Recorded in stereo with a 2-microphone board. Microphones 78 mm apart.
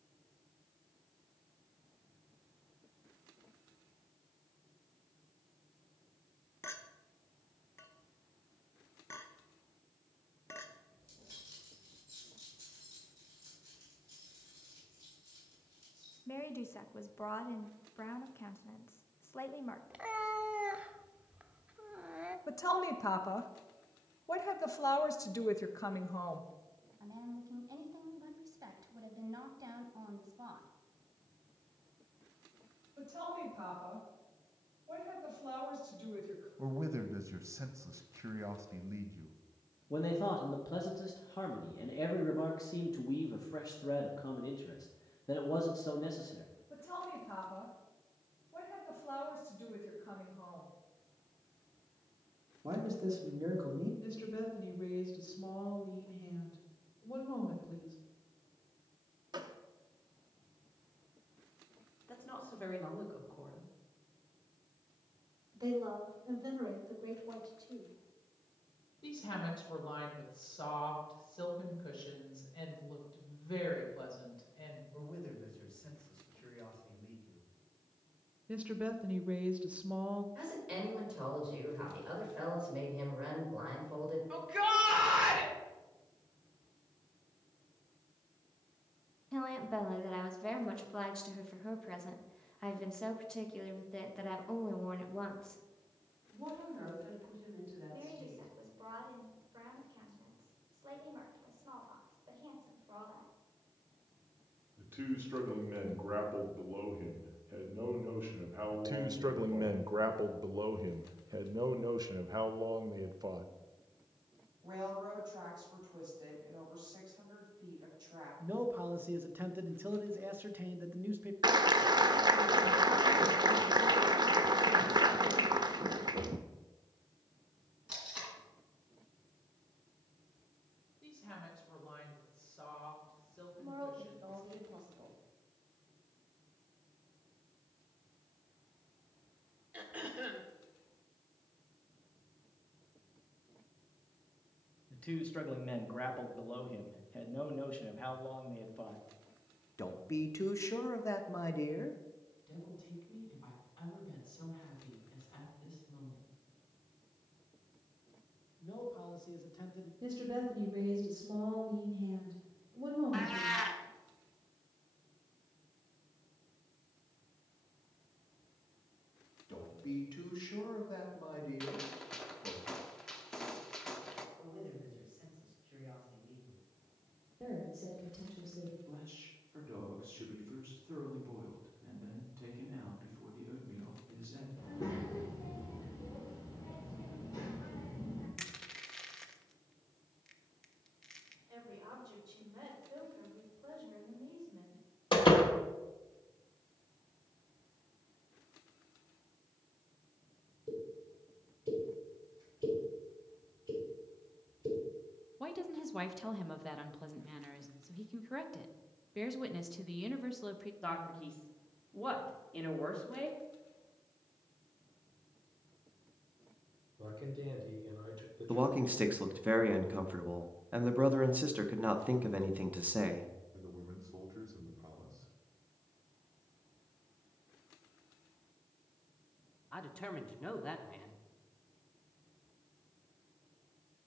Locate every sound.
6.6 s a clink: 30° left (ahead or behind), 0.8 m
11.0 s keys jangling: 40° right (ahead or behind), 5.5 m
16.3 s a woman speaking: 30° left (ahead or behind), 0.6 m
19.9 s a cat meowing: 15° right (ahead or behind), 0.6 m
22.5 s a woman speaking: 45° left (ahead or behind), 0.7 m
27.0 s a woman speaking: 45° right (ahead or behind), 1.1 m
33.0 s a woman speaking: 50° right (ahead or behind), 5 m
36.6 s a man speaking: 40° right (ahead or behind), 0.8 m
39.9 s a man speaking: 45° left (ahead or behind), 1.0 m
46.7 s a woman speaking: 30° left (ahead or behind), 1.9 m
52.6 s a man speaking: 40° right (ahead or behind), 1.5 m
54.0 s a woman speaking: 60° left (ahead or behind), 3 m
59.3 s a gunshot: 60° right (ahead or behind), 0.8 m
62.1 s a woman speaking: 25° left (ahead or behind), 2 m
65.5 s a woman speaking: 45° right (ahead or behind), 3 m
69.0 s a woman speaking: 70° left (ahead or behind), 3 m
74.9 s a man speaking: 10° left (ahead or behind), 3 m
78.5 s a woman speaking: 15° right (ahead or behind), 0.8 m
80.3 s a woman speaking: 15° right (ahead or behind), 4.5 m
84.3 s a shout: 10° right (ahead or behind), 2.5 m
89.3 s a woman speaking: 10° left (ahead or behind), 1.2 m
96.3 s a woman speaking: 25° right (ahead or behind), 5 m
97.9 s a woman speaking: 45° right (ahead or behind), 4 m
104.8 s a man speaking: 25° right (ahead or behind), 2.5 m
108.7 s a man speaking: 55° right (ahead or behind), 0.8 m
114.6 s a woman speaking: 50° right (ahead or behind), 5.5 m
118.4 s a man speaking: 25° right (ahead or behind), 0.8 m
121.4 s a clap: 60° right (ahead or behind), 0.5 m
127.9 s tape being pulled: 10° right (ahead or behind), 2.5 m
131.0 s a woman speaking: 5° left (ahead or behind), 2.5 m
133.6 s a woman speaking: 60° right (ahead or behind), 1.8 m
139.7 s throat clearing: 15° right (ahead or behind), 1.3 m
144.9 s a man speaking: 15° left (ahead or behind), 1.2 m
149.8 s a man speaking: 35° left (ahead or behind), 0.8 m
152.5 s a woman speaking: 80° left, 4.5 m
158.6 s a man speaking: 60° left (ahead or behind), 1.6 m
160.0 s a woman speaking: 50° right (ahead or behind), 1.7 m
163.1 s a cat meowing: 5° left (ahead or behind), 1.2 m
169.5 s a man speaking: 65° left (ahead or behind), 2.5 m
171.6 s a gunshot: 10° left (ahead or behind), 1.0 m
174.4 s a man speaking: 25° right (ahead or behind), 5 m
177.4 s a woman speaking: centre (ahead or behind), 2.5 m
178.9 s a man speaking: 30° right (ahead or behind), 3 m
184.6 s a child speaking: 55° left (ahead or behind), 2.5 m
188.4 s crushing: 5° left (ahead or behind), 0.8 m
191.5 s a woman speaking: 45° right (ahead or behind), 4.5 m
195.1 s a door slam: 85° left, 1.3 m
200.7 s a pop: 45° right (ahead or behind), 4 m
205.4 s a woman speaking: centre (ahead or behind), 0.9 m
210.8 s a man speaking: 15° left (ahead or behind), 1.7 m
217.0 s a man speaking: 65° right (ahead or behind), 3 m
218.5 s a man speaking: 20° right (ahead or behind), 0.7 m
223.5 s a man speaking: 40° right (ahead or behind), 2 m
229.7 s a man speaking: 15° left (ahead or behind), 0.8 m